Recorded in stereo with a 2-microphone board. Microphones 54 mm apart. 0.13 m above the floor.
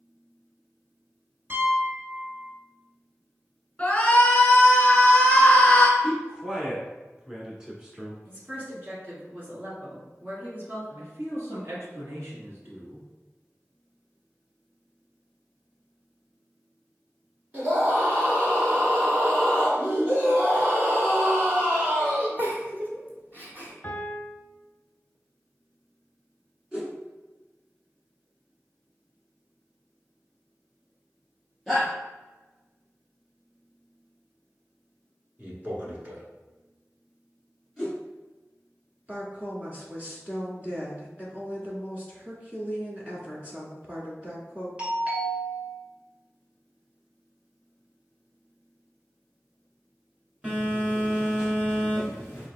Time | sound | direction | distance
1.5 | a piano | 45° right (ahead or behind) | 0.8 m
3.8 | a shout | 20° left (ahead or behind) | 1.3 m
6.0 | a man speaking | 15° right (ahead or behind) | 1.1 m
8.2 | a woman speaking | 35° right (ahead or behind) | 1.9 m
11.0 | a man speaking | 55° right (ahead or behind) | 1.9 m
17.5 | a scream | 30° right (ahead or behind) | 1.7 m
22.4 | a giggle | 35° right (ahead or behind) | 0.9 m
23.8 | a piano | 30° left (ahead or behind) | 0.7 m
26.7 | a whoosh | 20° right (ahead or behind) | 1.4 m
31.7 | a shout | 10° right (ahead or behind) | 2.0 m
35.4 | a man speaking | 35° right (ahead or behind) | 1.3 m
37.8 | a whoosh | 10° right (ahead or behind) | 1.5 m
39.1 | a woman speaking | 30° right (ahead or behind) | 1.3 m
44.8 | a doorbell | 20° right (ahead or behind) | 1.6 m
50.4 | a phone buzzing | 15° right (ahead or behind) | 1.7 m